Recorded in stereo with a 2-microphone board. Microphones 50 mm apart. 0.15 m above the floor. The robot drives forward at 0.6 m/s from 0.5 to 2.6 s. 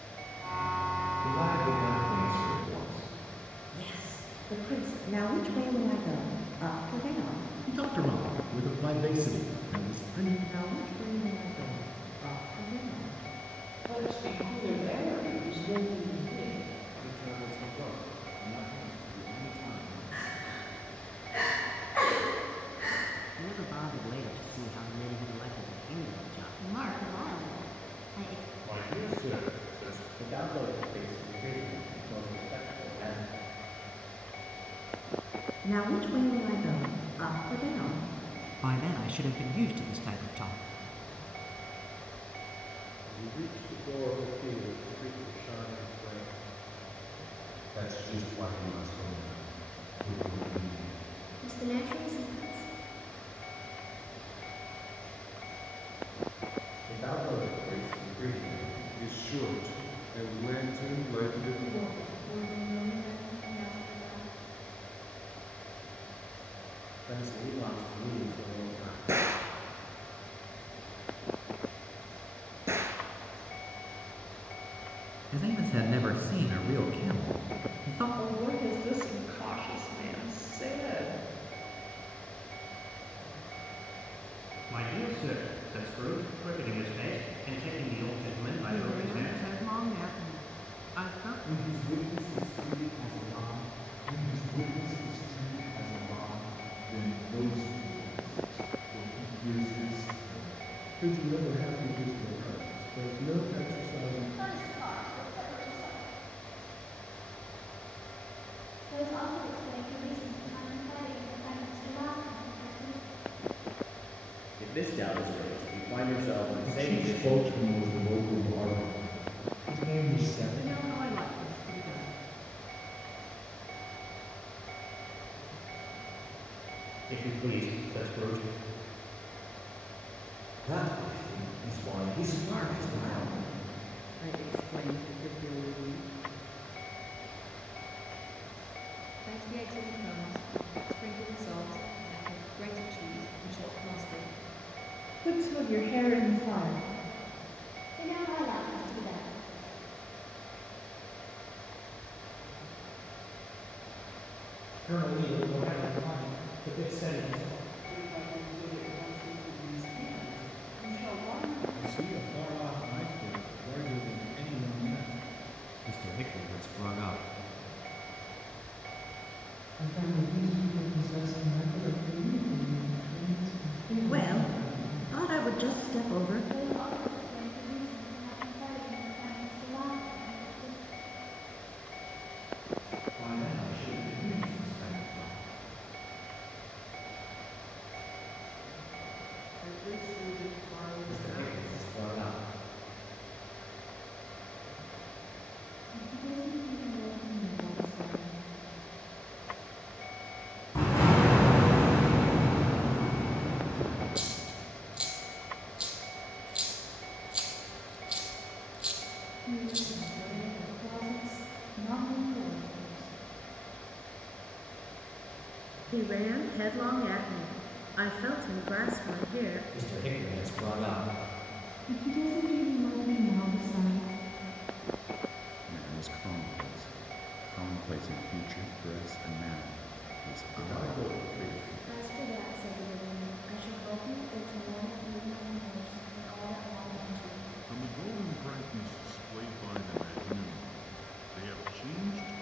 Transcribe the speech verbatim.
Arrive without answering at once. Yes, the priest. Now, which way will I go? Up or down? Doctor Mom, with a vivacity that was un. Now, which way will I go? Up or down? But peculiarities won't leave a thing. Your tablets will work. Nothing until the end of time. He never bothered later to see how the men he'd elected were handling the job. Mark Wilder. I... My dear sir, says... The downloaded face is original, most respectfully handheld. Now, which way will I go? Up or down? By then, I should have been used to this type of talk. As you reach the door of the theater, the street will shine and flame. That's just why we must go now. It will be evening. It's the natural sequence. The downloaded face is original. Is short and lantern lighted at the bottom. Were there no men he asked about? Prince Lee wants to leave for a little time. As Amos had never seen a real camel, he thought, oh, what has this incautious man said? My dear sir, said Scrooge, gripping his face and taking the old gentleman by both his hands. Said Long Apple. I thought when his witness is treated as a god, when his witness is treated as a god, then those two witnesses, what he hears is Prince will never have the additional presence. There's no exercising. Nice cars, but ever so silent. Those also explain your reasons behind inviting your friend Mister Loscombe to this visit. If this doubt is raised, we find ourselves in the, the same chief position. Spokesman was the local barber. His name was Seth. You know how I like this to be done. If you please, said Scrooge. That, I think, is why his fire has been out. I explained it peculiarly. Thanks the eggs in the crumbs, sprinkle with salt, pepper, grated cheese, and chopped parsley. Put some of your hair in the fire. You know how I like this to be done. Colonel Lee will go ahead with the money, but this said it is all. If I can get it once into these hands, you shall wonder. I see a far-off iceberg, larger than anyone yet. Mister Hickory had sprung up. I found that these people possess a method of communicating with friends and things. Well, thought I would just step over. Those also explain your reasons behind inviting your friend Mister Loscombe to this visit. By then, I should have been used to this type of talk. At least you didn't fire the Mister Hickory has sprung up. Is the business even worth the needle, sir? Here in there are closets, nominal collectors. He ran headlong at me. I felt him grasp my hair. Mister Hickory had sprung up. If he doesn't even like me now, besides. Man is commonplace. Commonplace in future, dress, and manner. His downloaded face. As for that, said the little man, I shall help you approach a royal table of mirrors and all that belong thereto. From the golden brightness displayed by them at noon, they have changed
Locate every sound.
1.2 s a man speaking: 40° right (ahead or behind), 4.5 m; by 3.1 s 50° right (ahead or behind), 4 m
3.7 s a woman speaking: 20° left (ahead or behind), 4 m
5.1 s a woman speaking: 20° left (ahead or behind), 2.5 m
7.7 s a man speaking: 25° right (ahead or behind), 2.5 m
10.4 s a woman speaking: 15° left (ahead or behind), 2.5 m
13.8 s a woman speaking: 20° right (ahead or behind), 6 m
16.9 s a man speaking: 65° right (ahead or behind), 3 m
20.1 s crying: 30° left (ahead or behind), 6 m
23.4 s a man speaking: 35° left (ahead or behind), 1.3 m
26.6 s a woman speaking: 15° right (ahead or behind), 1.6 m
28.6 s a man speaking: 70° right (ahead or behind), 3.5 m
30.2 s a man speaking: 35° right (ahead or behind), 4 m
35.6 s a woman speaking: 30° left (ahead or behind), 2.5 m
38.6 s a man speaking: 25° right (ahead or behind), 1.2 m
43.0 s a man speaking: 35° left (ahead or behind), 2.5 m
47.8 s a man speaking: 65° right (ahead or behind), 7 m
51.4 s a woman speaking: 15° left (ahead or behind), 2.5 m
56.9 s a man speaking: 45° left (ahead or behind), 6.5 m
59.0 s a man speaking: 55° left (ahead or behind), 2.5 m
61.6 s a woman speaking: 60° left (ahead or behind), 2.5 m
67.1 s a man speaking: 55° left (ahead or behind), 2.5 m
69.1 s a gunshot: 65° right (ahead or behind), 0.9 m
75.3 s a man speaking: 45° right (ahead or behind), 1.8 m
78.2 s a woman speaking: 20° right (ahead or behind), 3 m
84.7 s a man speaking: 30° right (ahead or behind), 1.9 m
88.7 s a woman speaking: 15° right (ahead or behind), 1.0 m
91.5 s a man speaking: 35° left (ahead or behind), 3 m
94.1 s a man speaking: 10° left (ahead or behind), 7 m
101.0 s a man speaking: 55° right (ahead or behind), 2.5 m
104.4 s a woman speaking: 5° right (ahead or behind), 7 m
108.9 s a woman speaking: 75° left (ahead or behind), 7 m
114.6 s a man speaking: 45° left (ahead or behind), 3 m
116.7 s a man speaking: centre (ahead or behind), 4 m
120.5 s a woman speaking: 45° right (ahead or behind), 1.6 m
127.1 s a man speaking: 70° right (ahead or behind), 3.5 m
130.6 s a man speaking: 60° right (ahead or behind), 6 m
132.3 s a woman speaking: 45° left (ahead or behind), 2.5 m
139.3 s a woman speaking: 5° left (ahead or behind), 3 m
145.2 s a woman speaking: 65° left (ahead or behind), 2.5 m
148.0 s a woman speaking: 70° left (ahead or behind), 3.5 m
154.8 s a man speaking: 60° left (ahead or behind), 3.5 m
157.9 s a woman speaking: 75° right (ahead or behind), 5 m
161.7 s a man speaking: 10° left (ahead or behind), 2.5 m
165.9 s a man speaking: 20° left (ahead or behind), 1.3 m
169.8 s a woman speaking: centre (ahead or behind), 6.5 m
174.1 s a woman speaking: 30° left (ahead or behind), 1.9 m
176.5 s a woman speaking: 25° right (ahead or behind), 4 m
183.2 s a man speaking: 80° left, 6 m
189.6 s a woman speaking: 35° left (ahead or behind), 2.0 m
191.1 s a man speaking: 65° left (ahead or behind), 4 m
195.9 s a woman speaking: 45° left (ahead or behind), 3 m
200.8 s an explosion: 85° left, 7 m
204.2 s a dropped coin: 20° right (ahead or behind), 1.8 m
209.5 s a woman speaking: 5° right (ahead or behind), 6.5 m
215.9 s a woman speaking: 55° right (ahead or behind), 1.7 m
219.7 s a man speaking: 5° right (ahead or behind), 5 m
221.9 s a woman speaking: 20° left (ahead or behind), 1.6 m
225.7 s a man speaking: 5° left (ahead or behind), 1.7 m
230.6 s a man speaking: 30° left (ahead or behind), 2.5 m
231.9 s a woman speaking: 35° right (ahead or behind), 2.5 m
237.7 s a man speaking: 10° right (ahead or behind), 1.4 m